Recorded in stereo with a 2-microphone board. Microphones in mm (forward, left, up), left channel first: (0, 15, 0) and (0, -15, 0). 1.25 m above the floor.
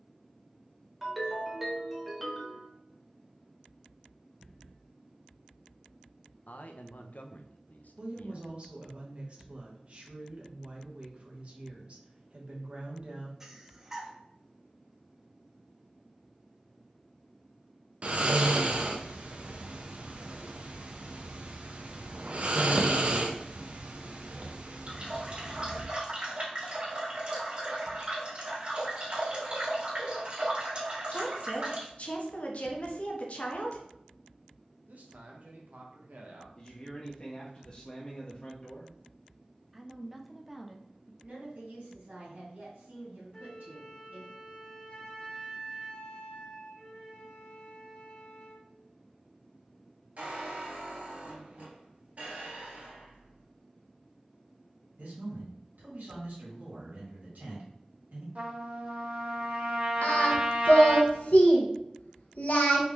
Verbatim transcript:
I and Montgomery, at least. William was Yes. also of unmixed blood, shrewd and wide awake for his years, had been ground down. Joseph, chance the legitimacy of the child? This time, Jenny popped her head out. Did you hear anything after the slamming of the front door? I know nothing about it. None of the uses I have yet seen him put to. In This moment, Toby saw Mister Lord enter the tent, and he... A, B, C, like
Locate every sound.
1.0 s a ringtone: 5° right (ahead or behind), 1.0 m
6.5 s a man speaking: 70° left (ahead or behind), 0.5 m
8.0 s a woman speaking: 40° right (ahead or behind), 1.0 m
13.4 s breathing: 15° right (ahead or behind), 0.6 m
18.0 s snoring: 45° right (ahead or behind), 0.5 m
24.9 s a running tap: 40° right (ahead or behind), 1.5 m
31.1 s a woman speaking: 45° left (ahead or behind), 0.7 m
34.9 s a man speaking: 75° right (ahead or behind), 1.0 m
36.6 s a man speaking: 30° left (ahead or behind), 0.5 m
39.7 s a woman speaking: 10° right (ahead or behind), 0.5 m
41.2 s a woman speaking: 75° right (ahead or behind), 2 m
43.3 s a flute: 25° left (ahead or behind), 1.0 m
50.2 s a squeak: 55° right (ahead or behind), 2 m
55.0 s a man speaking: 75° right (ahead or behind), 1.9 m
58.4 s a trumpet: 70° right (ahead or behind), 1.3 m
60.0 s singing: 65° left (ahead or behind), 0.8 m